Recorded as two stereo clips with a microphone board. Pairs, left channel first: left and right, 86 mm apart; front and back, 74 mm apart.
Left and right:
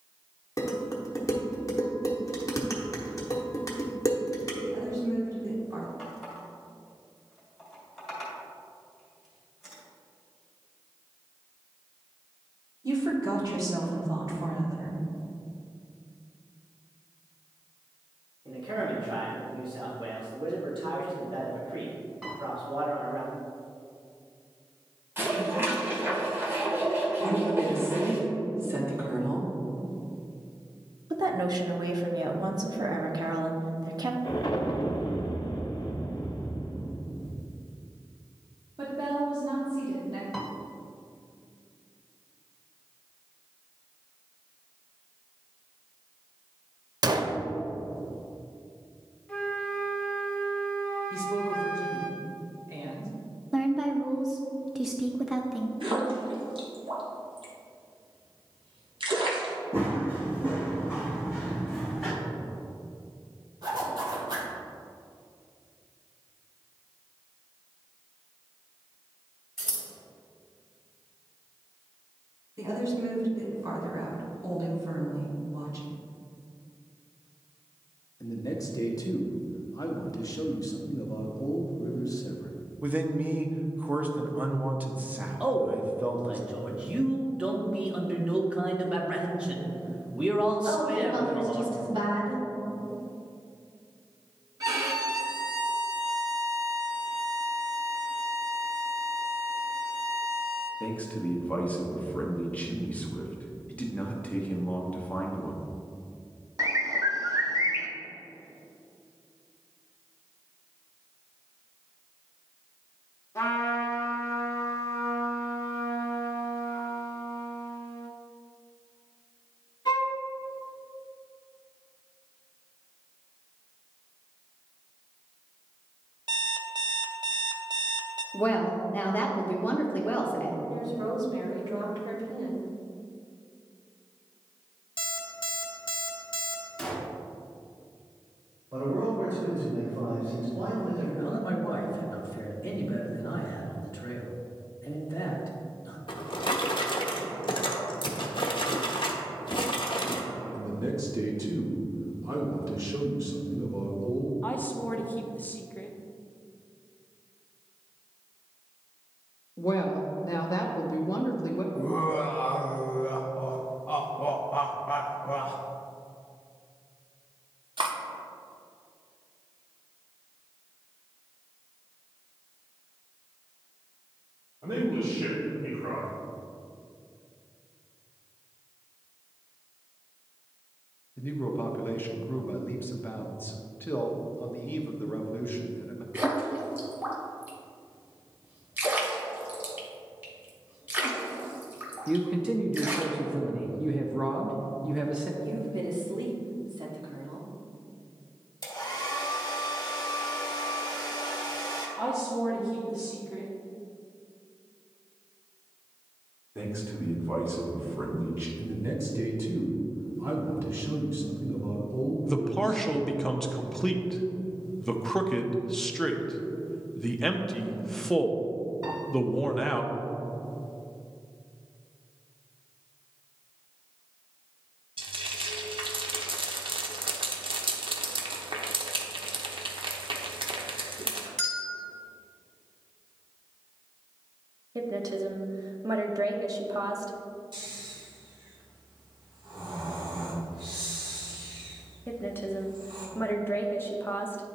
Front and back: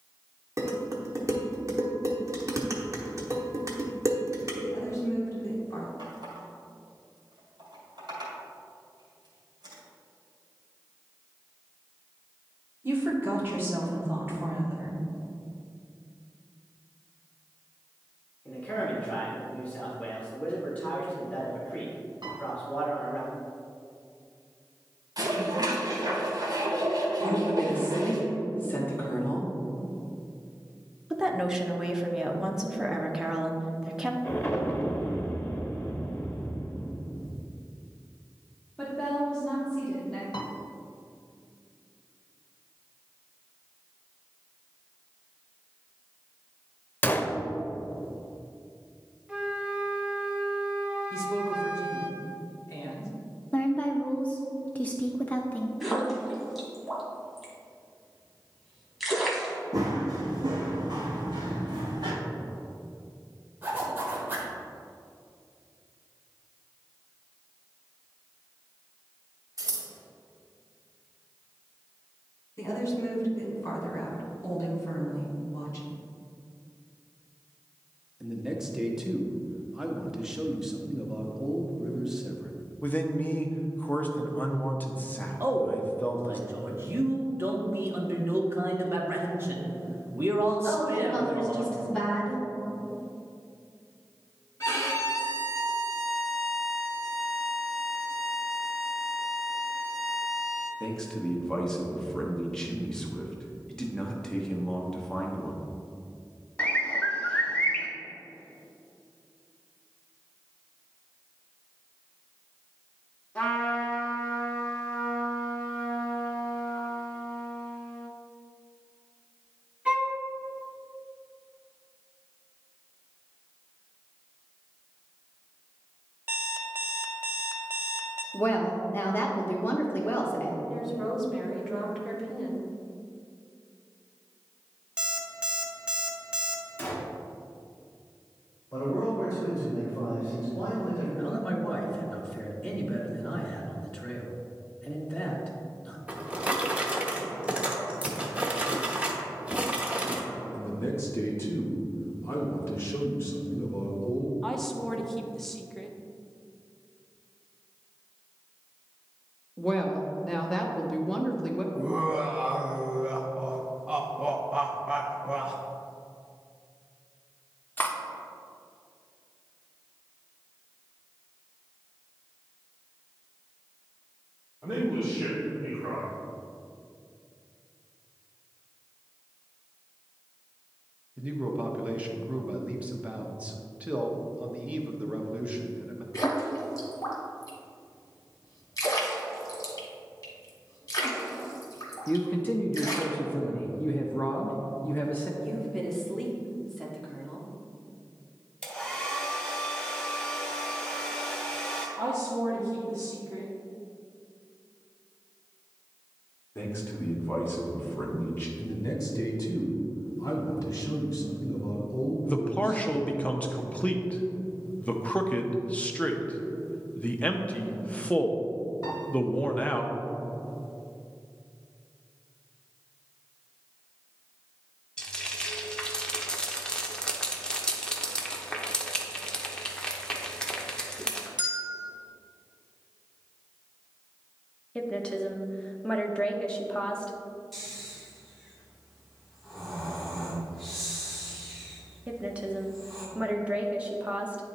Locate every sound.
0.6 s dishes clattering: 140° left, 1.0 m
4.6 s a woman speaking: 40° right, 1.3 m
6.0 s a running tap: 175° right, 2 m
12.8 s a woman speaking: 125° right, 1.9 m
18.4 s a man speaking: 70° right, 1.4 m
22.2 s a piano: 175° right, 2 m
25.2 s dishes clattering: 155° right, 1.3 m
27.2 s a woman speaking: 45° right, 1.1 m
31.1 s a woman speaking: 100° right, 0.8 m
34.2 s an explosion: 55° left, 0.9 m
38.8 s a woman speaking: 75° right, 1.1 m
40.3 s a piano: straight ahead, 1.0 m
47.0 s a gunshot: 60° right, 0.5 m
49.3 s a flute: 130° left, 0.8 m
51.1 s a man speaking: 40° right, 1.7 m
53.5 s a woman speaking: 10° right, 0.5 m
55.8 s a splash: 90° right, 1.7 m
59.7 s running footsteps: 150° right, 1.4 m; by 62.1 s 175° right, 2.5 m
63.6 s a zipper: 120° right, 1.7 m
69.6 s scissors: 175° left, 2 m
72.6 s a woman speaking: 45° right, 2.5 m
78.2 s a man speaking: 100° left, 0.8 m
82.8 s a man speaking: 35° right, 0.6 m
85.4 s a man speaking: 160° right, 1.1 m
90.6 s a woman speaking: 75° right, 2 m
94.6 s a violin: 50° right, 1.2 m
100.8 s a man speaking: 65° left, 0.8 m
106.6 s a bird: 65° right, 0.7 m
113.3 s a trumpet: 65° left, 1.1 m
119.8 s a violin: 110° left, 0.9 m
126.3 s an alarm clock: 120° right, 0.6 m
128.3 s a woman speaking: 35° left, 0.9 m
130.7 s a woman speaking: 95° right, 1.7 m
135.0 s an alarm clock: 105° left, 0.8 m
136.8 s a gunshot: 20° left, 1.0 m
138.7 s a man speaking: 55° right, 2 m
141.2 s a man speaking: 50° left, 1.4 m
146.1 s a drawer: 110° left, 0.8 m
150.5 s a man speaking: 45° right, 1.4 m
154.4 s a woman speaking: 75° left, 0.5 m
159.6 s a woman speaking: 80° left, 0.8 m
161.8 s laughter: 120° left, 0.6 m
167.8 s cutlery clinking: 65° right, 0.7 m
174.6 s a man speaking: 100° right, 2 m
181.2 s a man speaking: 130° left, 0.7 m
186.1 s a splash: 25° right, 1.6 m
192.1 s a man speaking: 20° right, 0.5 m
195.4 s a woman speaking: 85° right, 1.2 m
198.6 s a hair dryer: 70° left, 1.4 m
202.0 s a woman speaking: 170° right, 1.2 m
206.6 s a man speaking: 45° right, 1.4 m
208.6 s a man speaking: 35° right, 1.6 m
212.3 s a man speaking: 15° left, 0.5 m
218.8 s a piano: 40° right, 1.3 m
225.0 s frying: 80° right, 0.7 m
231.4 s a bell: 175° left, 2 m
234.8 s a woman speaking: 70° right, 0.7 m
237.5 s snoring: 90° right, 1.7 m
242.1 s a woman speaking: 125° left, 0.6 m